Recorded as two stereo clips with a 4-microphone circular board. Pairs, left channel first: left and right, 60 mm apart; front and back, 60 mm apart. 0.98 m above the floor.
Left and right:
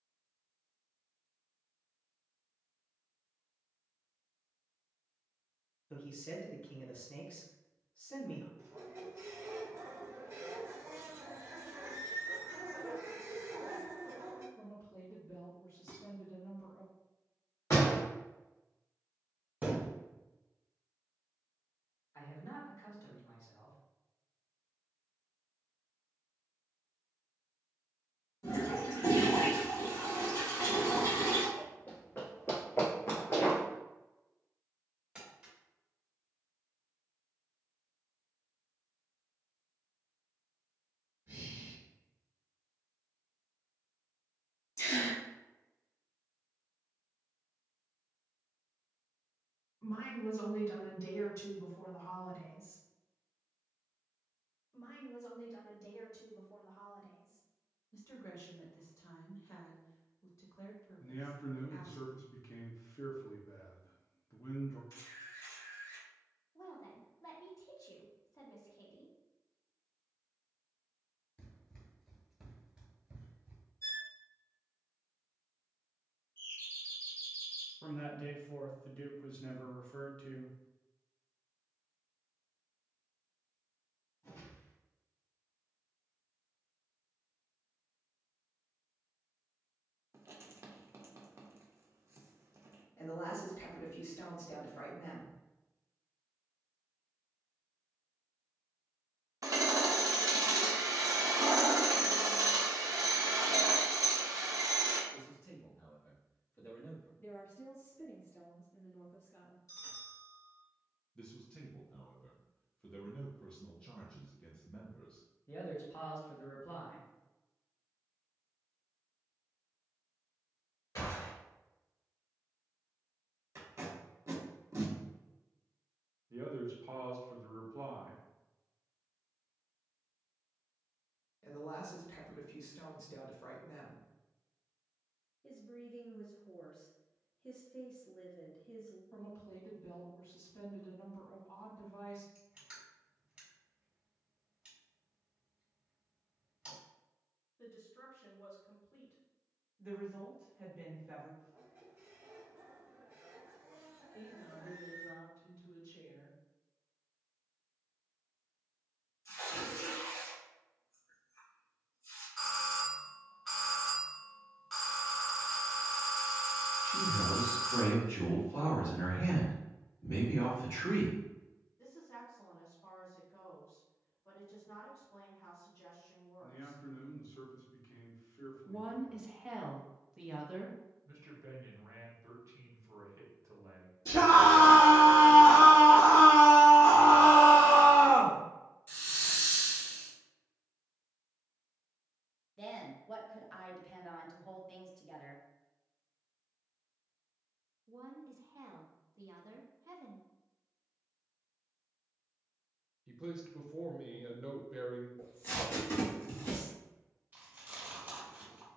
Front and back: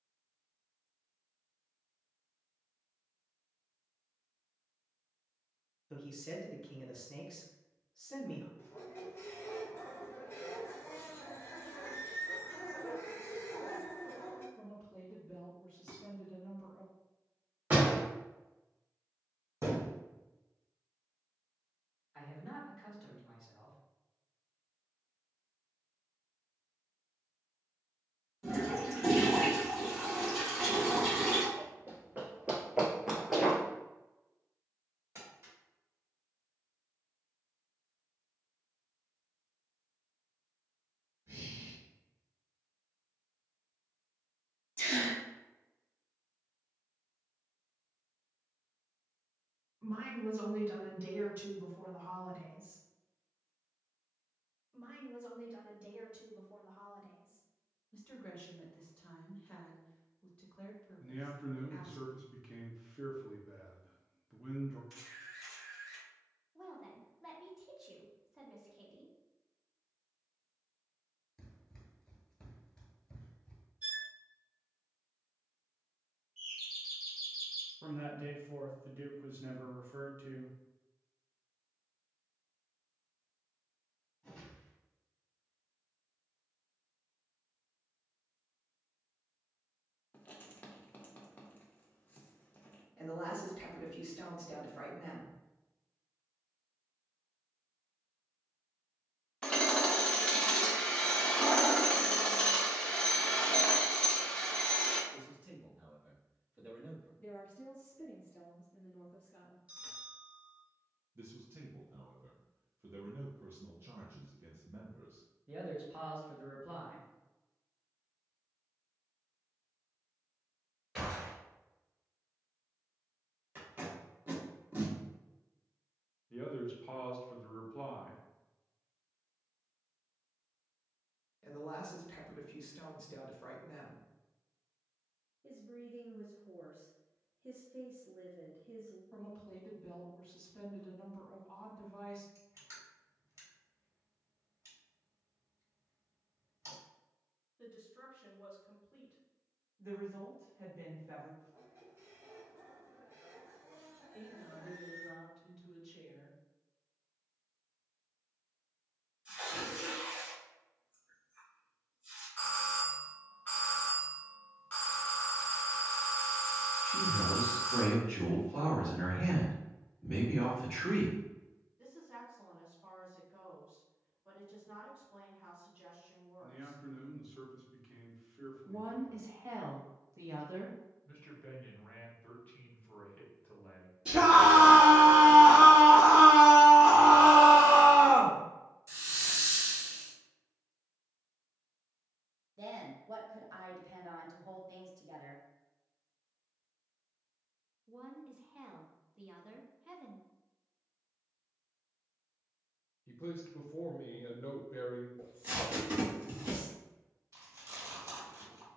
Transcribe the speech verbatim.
So he said to the king of the snakes, "Send me." From a plated belt were suspended a number of I have not accustomed myself. Mine was only done a day or two before the holidays. Mine was only done a day or two before the holidays. Mister Gresham at this time had, with declared purpose... In the afternoon, the surface became fearfully bad. The wind... Dro- Well then, let me teach you, said Miss Katy. From that day forth, the Duke was never referred to. And the lasses peppered a few stones down to frighten them. This was Tynwald, however, for there were no... There are still spinning stones in the north of Scotland. This was Tynwald, however, for there were no personal charges against the members. The others paused for the reply. The others paused for the reply. And the lasses peppered a few stones down to frighten them. His breathing was hoarse, his face livid, his... From a plated belt were suspended a number of odd devices. The destruction was complete. The result had been fabric. He nodded and dropped into a chair. She held a spray of jeweled flowers in her hand, maybe off the tree. This is excellent as far as it goes, but it does not explain how suggestion works. In the afternoon, the surface became fearfully One bad. Is hell, the other... Mister Benyon ran thirteen for a hit to Laddie. Then, what could I depend on to hold things together? One is hell, the other heaven. He placed before me a note bearing...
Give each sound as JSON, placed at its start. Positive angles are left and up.
{"t": 5.9, "sound": "a man speaking", "azimuth_deg": 70, "distance_m": 0.8}
{"t": 8.6, "sound": "a squeak", "azimuth_deg": -50, "distance_m": 0.6}
{"t": 14.6, "sound": "a woman speaking", "azimuth_deg": 65, "distance_m": 1.8}
{"t": 15.9, "sound": "dishes clattering", "azimuth_deg": 65, "distance_m": 1.3}
{"t": 17.7, "sound": "a door slam", "azimuth_deg": 120, "distance_m": 1.6}
{"t": 19.6, "sound": "a thud", "azimuth_deg": -155, "distance_m": 1.6}
{"t": 22.1, "sound": "a man speaking", "azimuth_deg": 90, "distance_m": 1.8}
{"t": 28.4, "sound": "a toilet flushing", "azimuth_deg": 90, "distance_m": 1.9}
{"t": 31.6, "sound": "running footsteps", "azimuth_deg": 140, "distance_m": 1.6}
{"t": 35.1, "sound": "crumpling", "azimuth_deg": -160, "distance_m": 1.4}
{"t": 41.3, "sound": "breathing", "azimuth_deg": -140, "distance_m": 1.0}
{"t": 44.8, "sound": "a gasp", "azimuth_deg": 65, "distance_m": 1.5}
{"t": 49.8, "sound": "a woman speaking", "azimuth_deg": 125, "distance_m": 1.9}
{"t": 54.7, "sound": "a woman speaking", "azimuth_deg": 110, "distance_m": 1.7}
{"t": 57.9, "sound": "a woman speaking", "azimuth_deg": 70, "distance_m": 1.1}
{"t": 61.0, "sound": "a man speaking", "azimuth_deg": 100, "distance_m": 0.6}
{"t": 64.9, "sound": "a camera shutter", "azimuth_deg": 85, "distance_m": 1.5}
{"t": 66.5, "sound": "a woman speaking", "azimuth_deg": 100, "distance_m": 1.0}
{"t": 71.4, "sound": "running footsteps", "azimuth_deg": 65, "distance_m": 1.0}
{"t": 73.8, "sound": "a violin", "azimuth_deg": 120, "distance_m": 1.0}
{"t": 76.4, "sound": "a doorbell", "azimuth_deg": 85, "distance_m": 1.4}
{"t": 77.8, "sound": "a man speaking", "azimuth_deg": 150, "distance_m": 0.8}
{"t": 84.2, "sound": "a whoosh", "azimuth_deg": 70, "distance_m": 1.6}
{"t": 90.1, "sound": "writing", "azimuth_deg": -60, "distance_m": 0.6}
{"t": 93.0, "sound": "a woman speaking", "azimuth_deg": 95, "distance_m": 1.9}
{"t": 99.4, "sound": "hammering", "azimuth_deg": -75, "distance_m": 0.6}
{"t": 105.1, "sound": "a man speaking", "azimuth_deg": 120, "distance_m": 1.3}
{"t": 107.2, "sound": "a woman speaking", "azimuth_deg": 60, "distance_m": 1.4}
{"t": 109.7, "sound": "a bell", "azimuth_deg": 110, "distance_m": 1.7}
{"t": 111.2, "sound": "a man speaking", "azimuth_deg": 160, "distance_m": 0.6}
{"t": 115.5, "sound": "a man speaking", "azimuth_deg": 120, "distance_m": 0.7}
{"t": 121.0, "sound": "a gunshot", "azimuth_deg": 90, "distance_m": 1.7}
{"t": 123.5, "sound": "tape being pulled", "azimuth_deg": -125, "distance_m": 0.8}
{"t": 126.3, "sound": "a man speaking", "azimuth_deg": -75, "distance_m": 0.7}
{"t": 131.4, "sound": "a woman speaking", "azimuth_deg": 75, "distance_m": 1.1}
{"t": 135.4, "sound": "a woman speaking", "azimuth_deg": 160, "distance_m": 0.6}
{"t": 139.1, "sound": "a woman speaking", "azimuth_deg": 70, "distance_m": 1.6}
{"t": 142.3, "sound": "crushing", "azimuth_deg": -160, "distance_m": 1.5}
{"t": 147.6, "sound": "a woman speaking", "azimuth_deg": 115, "distance_m": 1.8}
{"t": 149.8, "sound": "a woman speaking", "azimuth_deg": -155, "distance_m": 1.4}
{"t": 151.4, "sound": "a squeak", "azimuth_deg": -135, "distance_m": 1.4}
{"t": 154.1, "sound": "a woman speaking", "azimuth_deg": 90, "distance_m": 1.9}
{"t": 159.2, "sound": "tearing paper", "azimuth_deg": 110, "distance_m": 1.9}
{"t": 162.4, "sound": "a doorbell", "azimuth_deg": 15, "distance_m": 1.1}
{"t": 166.8, "sound": "a man speaking", "azimuth_deg": 75, "distance_m": 1.9}
{"t": 171.8, "sound": "a woman speaking", "azimuth_deg": 115, "distance_m": 1.8}
{"t": 176.4, "sound": "a man speaking", "azimuth_deg": 95, "distance_m": 1.1}
{"t": 178.7, "sound": "a woman speaking", "azimuth_deg": -165, "distance_m": 0.9}
{"t": 181.1, "sound": "a man speaking", "azimuth_deg": -65, "distance_m": 1.0}
{"t": 184.1, "sound": "a scream", "azimuth_deg": 105, "distance_m": 1.8}
{"t": 188.9, "sound": "a hiss", "azimuth_deg": 145, "distance_m": 1.3}
{"t": 192.6, "sound": "a woman speaking", "azimuth_deg": 170, "distance_m": 0.8}
{"t": 197.9, "sound": "a woman speaking", "azimuth_deg": -110, "distance_m": 0.6}
{"t": 203.1, "sound": "a man speaking", "azimuth_deg": -20, "distance_m": 0.6}
{"t": 205.2, "sound": "tape being pulled", "azimuth_deg": 125, "distance_m": 1.2}
{"t": 207.3, "sound": "chewing", "azimuth_deg": -150, "distance_m": 1.4}